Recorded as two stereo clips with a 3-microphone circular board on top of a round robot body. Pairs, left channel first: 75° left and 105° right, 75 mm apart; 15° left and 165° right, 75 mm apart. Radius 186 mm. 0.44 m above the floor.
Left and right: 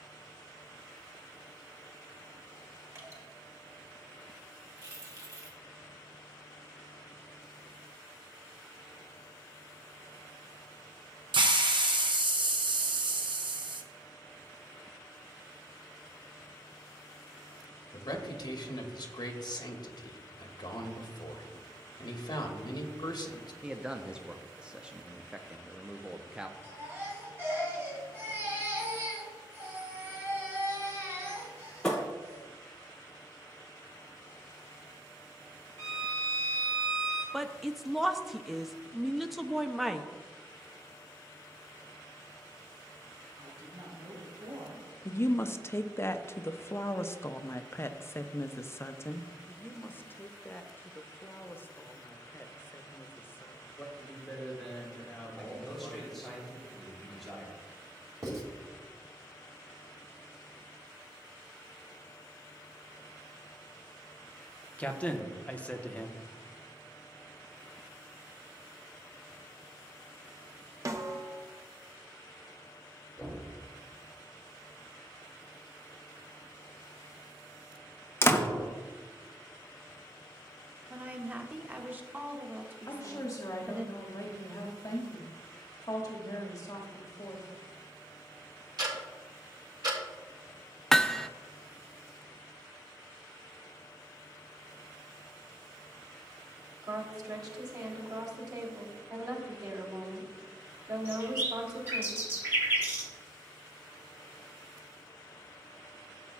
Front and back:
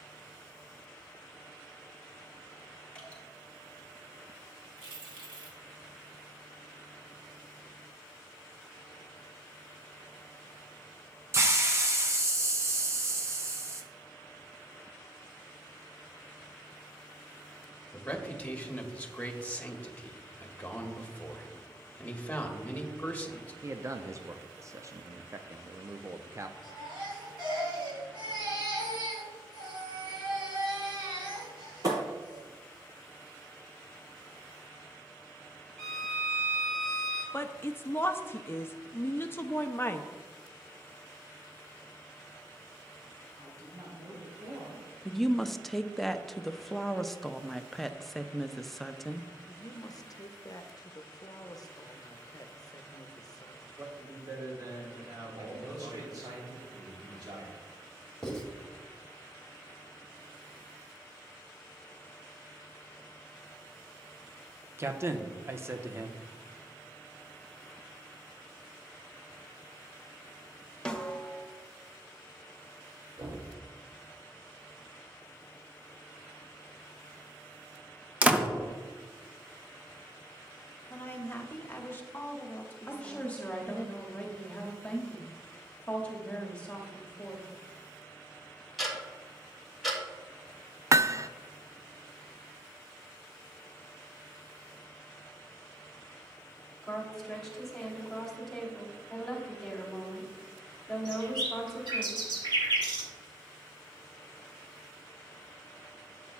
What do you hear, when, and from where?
3.0 s dripping: 60° right, 3.5 m
4.8 s keys jangling: 150° right, 2.5 m
11.3 s a hiss: 110° right, 0.9 m
17.9 s a man speaking: 85° left, 1.6 m
23.6 s a man speaking: 175° right, 0.8 m
26.6 s a baby crying: 165° right, 4.5 m
31.8 s a thud: 155° left, 0.5 m
35.8 s a violin: 65° right, 3 m
37.3 s a woman speaking: 20° right, 0.8 m
43.4 s a woman speaking: 125° right, 3.5 m
45.0 s a woman speaking: 100° left, 0.8 m
49.5 s a woman speaking: 20° left, 1.1 m
53.8 s a man speaking: 160° left, 3 m
55.4 s a man speaking: 165° left, 3.5 m
58.2 s writing: 65° right, 2.5 m
64.8 s a man speaking: 145° left, 1.1 m
70.8 s a snare drum: 60° right, 1.0 m
73.2 s knocking: 165° left, 2.5 m
78.2 s a door slam: 125° left, 1.2 m
80.9 s a woman speaking: 40° right, 1.5 m
82.9 s a woman speaking: 85° left, 1.7 m
88.8 s ticking: 75° right, 3 m
90.9 s hammering: 155° left, 0.5 m
96.8 s a woman speaking: 70° right, 3 m
101.0 s a bird: 165° right, 4 m